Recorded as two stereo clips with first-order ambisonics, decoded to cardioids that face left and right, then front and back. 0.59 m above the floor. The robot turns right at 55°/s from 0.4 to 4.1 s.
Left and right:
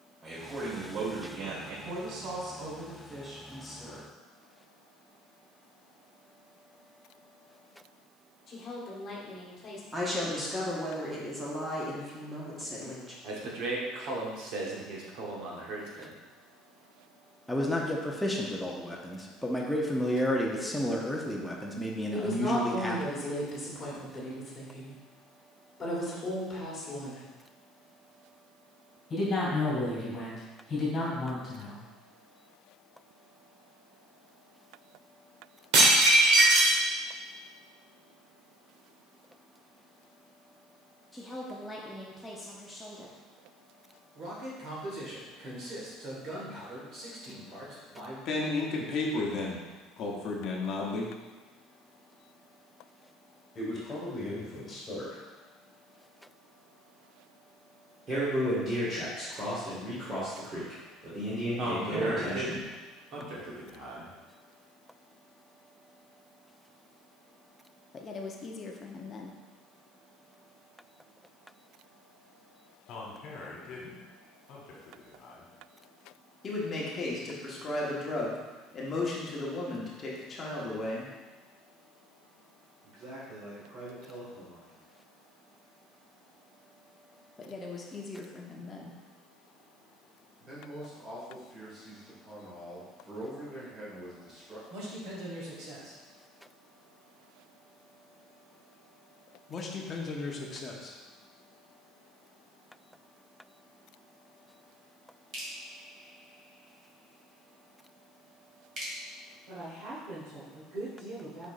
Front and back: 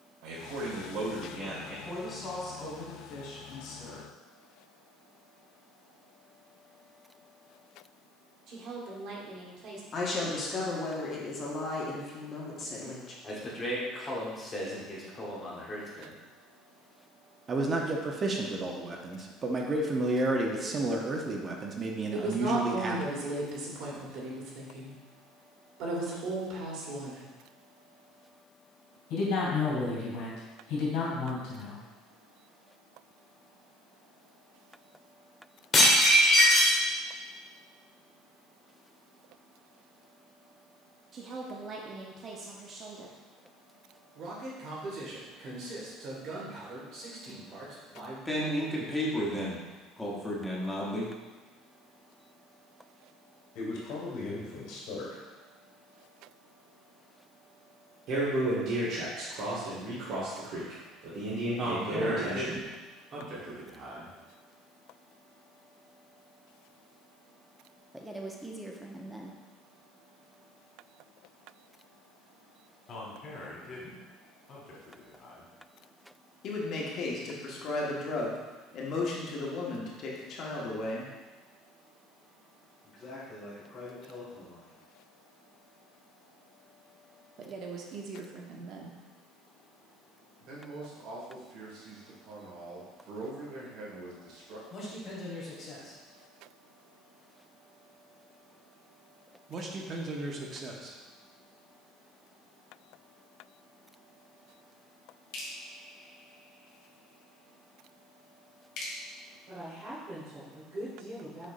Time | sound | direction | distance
0.2 | a man speaking | 175° right | 2 m
1.9 | a woman speaking | 85° right | 2.0 m
8.5 | a woman speaking | 150° left | 1.5 m
9.9 | a woman speaking | 20° right | 1.2 m
13.2 | a man speaking | 70° right | 1.5 m
17.5 | a man speaking | 175° left | 0.6 m
22.1 | a woman speaking | 170° left | 2.0 m
29.1 | a man speaking | 25° left | 2.5 m
35.7 | dishes clattering | 65° right | 1.4 m
41.1 | a woman speaking | 175° left | 0.6 m
44.1 | a man speaking | 140° right | 2 m
48.2 | a man speaking | 80° left | 1.0 m
53.5 | a man speaking | 20° left | 2.5 m
58.1 | a man speaking | 150° right | 1.7 m
61.6 | a man speaking | 125° right | 1.5 m
67.9 | a woman speaking | 100° left | 0.6 m
72.9 | a man speaking | 55° left | 1.6 m
76.4 | a man speaking | 30° left | 1.3 m
82.8 | a man speaking | 65° right | 1.9 m
87.4 | a woman speaking | 155° left | 0.9 m
90.4 | a man speaking | 155° right | 2.5 m
94.7 | a man speaking | 60° right | 2.5 m
99.5 | a man speaking | 140° left | 0.8 m
105.3 | dripping | 35° right | 2 m
109.5 | a woman speaking | 125° right | 1.9 m